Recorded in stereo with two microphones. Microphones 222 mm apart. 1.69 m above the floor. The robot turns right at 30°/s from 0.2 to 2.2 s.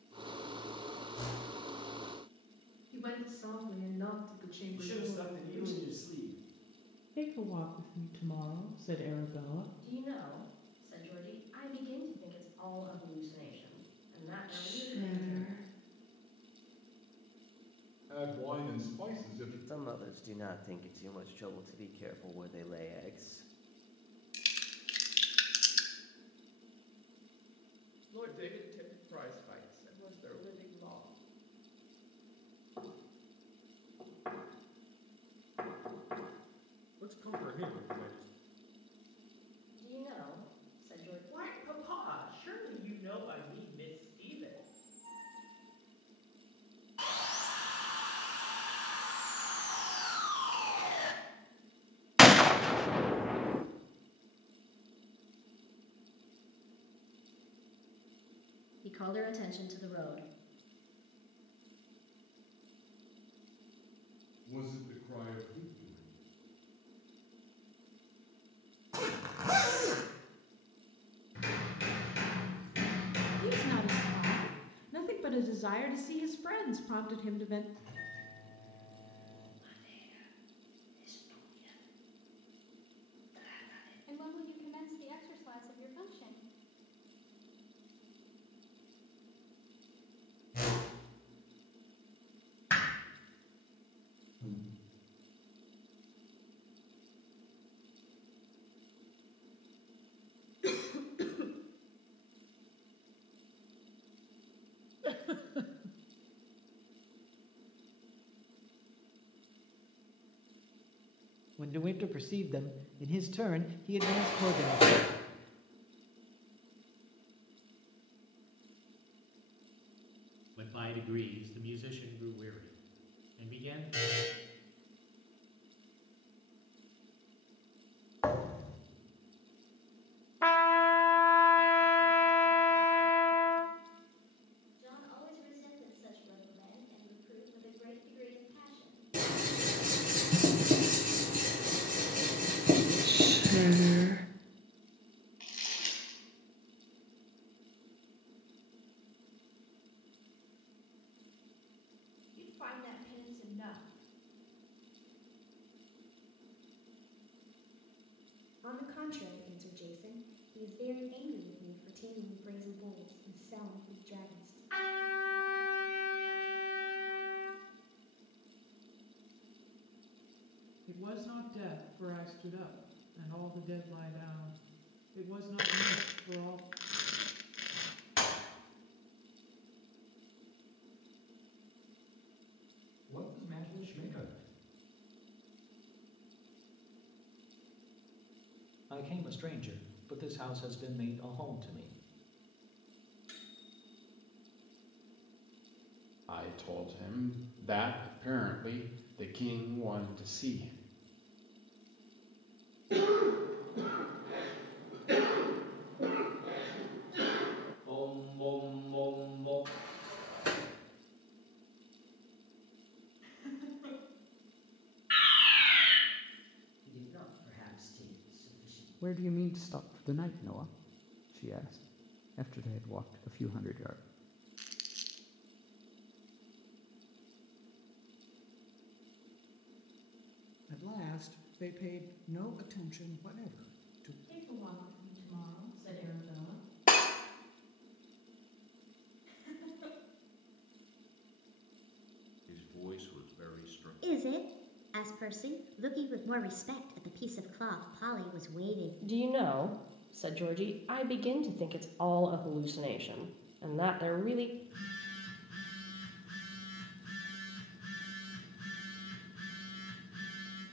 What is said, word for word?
He went softly and knocked at the You chamber should have door, slept in even which in your sleep. Take a walk with me tomorrow, said Arabella. Do you know, said Georgie, I begin to think it's all a hallucination. And that Schmitter. Add wine and spices if... Some mothers do not think it too much trouble to be careful where they lay eggs. Lord David tipped prize fights and was their living law. Let's comfort him, Your Majesty. Do you know, said George... Why, Papa, surely you know I mean Miss Stevens. He called her attention to the road. Was it the cry of hate behind you? He's not a spy. Nothing but a desire to see his friends prompted him to vent... And when will you commence the exercise of your function? When De Winter perceived them, in his turn, he advanced toward them. But by degrees, the musician grew weary, and began... John always resented such reprimand and reproof with a great degree of passion. Schmitter. You'd find that penance enough. On the contrary, answered Jason, he is very angry with me for taming brazen bulls and selling weak dragons. It was not death, for I stood up, and all the dead lie down. It was not mirth, for all... What was Master Schmitter? I came a stranger, but this house has been made a home to me. I told him that apparently the king wanted to see him. Om, om, om, om. He did not perhaps take sufficient... Where do you mean to stop for the night, Noah? She asked, after they had walked a few hundred yards. At last, they paid no attention whatever to... Take a walk with me tomorrow, said Arabella. His voice was very strong. Is it? Asked Percy, looking with more respect at the piece of cloth Polly was waving. Do you know, said Georgie, I begin to think it's all a hallucination, and that they're really...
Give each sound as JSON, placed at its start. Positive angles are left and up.
{"t": 1.1, "sound": "a whoosh", "side_deg": 25, "distance_m": 2.5}
{"t": 2.9, "sound": "a woman speaking", "side_deg": 60, "distance_m": 4.5}
{"t": 4.7, "sound": "a man speaking", "side_deg": 90, "distance_m": 7.0}
{"t": 7.2, "sound": "a woman speaking", "side_deg": 35, "distance_m": 1.1}
{"t": 9.8, "sound": "a woman speaking", "side_deg": 80, "distance_m": 4.5}
{"t": 14.5, "sound": "a woman speaking", "side_deg": 65, "distance_m": 3.0}
{"t": 18.1, "sound": "a man speaking", "side_deg": -5, "distance_m": 4.0}
{"t": 19.7, "sound": "a man speaking", "side_deg": 10, "distance_m": 1.2}
{"t": 24.3, "sound": "a crack", "side_deg": 70, "distance_m": 1.0}
{"t": 28.1, "sound": "a woman speaking", "side_deg": 50, "distance_m": 2.5}
{"t": 32.8, "sound": "knocking", "side_deg": -5, "distance_m": 4.0}
{"t": 37.0, "sound": "a man speaking", "side_deg": -60, "distance_m": 1.3}
{"t": 39.7, "sound": "a woman speaking", "side_deg": 15, "distance_m": 4.5}
{"t": 41.3, "sound": "a woman speaking", "side_deg": 70, "distance_m": 6.0}
{"t": 44.6, "sound": "a squeak", "side_deg": -25, "distance_m": 1.2}
{"t": 47.0, "sound": "sawing", "side_deg": 80, "distance_m": 1.6}
{"t": 52.2, "sound": "a gunshot", "side_deg": 0, "distance_m": 0.7}
{"t": 58.8, "sound": "a woman speaking", "side_deg": 75, "distance_m": 1.8}
{"t": 64.5, "sound": "a man speaking", "side_deg": 70, "distance_m": 3.0}
{"t": 68.9, "sound": "a zipper", "side_deg": -15, "distance_m": 1.4}
{"t": 71.3, "sound": "hammering", "side_deg": 55, "distance_m": 4.5}
{"t": 73.4, "sound": "a woman speaking", "side_deg": 50, "distance_m": 1.6}
{"t": 77.7, "sound": "a microwave", "side_deg": 80, "distance_m": 7.0}
{"t": 79.6, "sound": "whispering", "side_deg": 50, "distance_m": 8.0}
{"t": 84.1, "sound": "a woman speaking", "side_deg": 20, "distance_m": 2.0}
{"t": 90.5, "sound": "a whoosh", "side_deg": 40, "distance_m": 2.5}
{"t": 92.7, "sound": "hammering", "side_deg": 10, "distance_m": 4.0}
{"t": 94.4, "sound": "breathing", "side_deg": 65, "distance_m": 4.5}
{"t": 100.6, "sound": "a cough", "side_deg": 50, "distance_m": 1.2}
{"t": 105.0, "sound": "a giggle", "side_deg": -20, "distance_m": 0.6}
{"t": 111.6, "sound": "a man speaking", "side_deg": -5, "distance_m": 1.0}
{"t": 114.0, "sound": "a sliding door", "side_deg": 25, "distance_m": 3.5}
{"t": 120.6, "sound": "a man speaking", "side_deg": -85, "distance_m": 2.0}
{"t": 123.9, "sound": "a buzzer", "side_deg": 70, "distance_m": 5.5}
{"t": 128.2, "sound": "a thud", "side_deg": 10, "distance_m": 1.2}
{"t": 130.4, "sound": "a trumpet", "side_deg": 10, "distance_m": 1.1}
{"t": 134.8, "sound": "a woman speaking", "side_deg": 55, "distance_m": 7.0}
{"t": 139.1, "sound": "scissors", "side_deg": -35, "distance_m": 1.8}
{"t": 143.0, "sound": "a woman speaking", "side_deg": -45, "distance_m": 0.6}
{"t": 145.4, "sound": "crumpling", "side_deg": 35, "distance_m": 5.0}
{"t": 152.3, "sound": "a woman speaking", "side_deg": 35, "distance_m": 4.0}
{"t": 158.6, "sound": "a woman speaking", "side_deg": -45, "distance_m": 2.5}
{"t": 164.7, "sound": "a trumpet", "side_deg": 80, "distance_m": 8.5}
{"t": 170.9, "sound": "a woman speaking", "side_deg": -80, "distance_m": 1.5}
{"t": 175.6, "sound": "crushing", "side_deg": 60, "distance_m": 0.6}
{"t": 178.2, "sound": "a pop", "side_deg": 60, "distance_m": 2.5}
{"t": 183.1, "sound": "a man speaking", "side_deg": 85, "distance_m": 7.5}
{"t": 188.9, "sound": "a man speaking", "side_deg": -5, "distance_m": 2.5}
{"t": 193.3, "sound": "a microwave", "side_deg": -65, "distance_m": 3.0}
{"t": 196.3, "sound": "a man speaking", "side_deg": -20, "distance_m": 2.0}
{"t": 202.9, "sound": "a cough", "side_deg": -50, "distance_m": 0.6}
{"t": 207.8, "sound": "singing", "side_deg": 85, "distance_m": 7.0}
{"t": 209.7, "sound": "a sliding door", "side_deg": -85, "distance_m": 1.4}
{"t": 213.2, "sound": "laughter", "side_deg": 85, "distance_m": 8.0}
{"t": 215.1, "sound": "a fire alarm", "side_deg": 40, "distance_m": 3.0}
{"t": 216.8, "sound": "a man speaking", "side_deg": 60, "distance_m": 5.0}
{"t": 219.0, "sound": "a man speaking", "side_deg": 15, "distance_m": 0.5}
{"t": 224.6, "sound": "crumpling", "side_deg": -75, "distance_m": 0.6}
{"t": 230.7, "sound": "a woman speaking", "side_deg": 45, "distance_m": 1.2}
{"t": 234.2, "sound": "a woman speaking", "side_deg": 80, "distance_m": 8.0}
{"t": 236.9, "sound": "breaking glass", "side_deg": 35, "distance_m": 2.0}
{"t": 239.3, "sound": "laughter", "side_deg": 55, "distance_m": 5.5}
{"t": 242.5, "sound": "a man speaking", "side_deg": 75, "distance_m": 1.5}
{"t": 244.0, "sound": "a woman speaking", "side_deg": -55, "distance_m": 1.0}
{"t": 249.0, "sound": "a woman speaking", "side_deg": -25, "distance_m": 1.1}
{"t": 254.6, "sound": "a phone buzzing", "side_deg": 75, "distance_m": 7.0}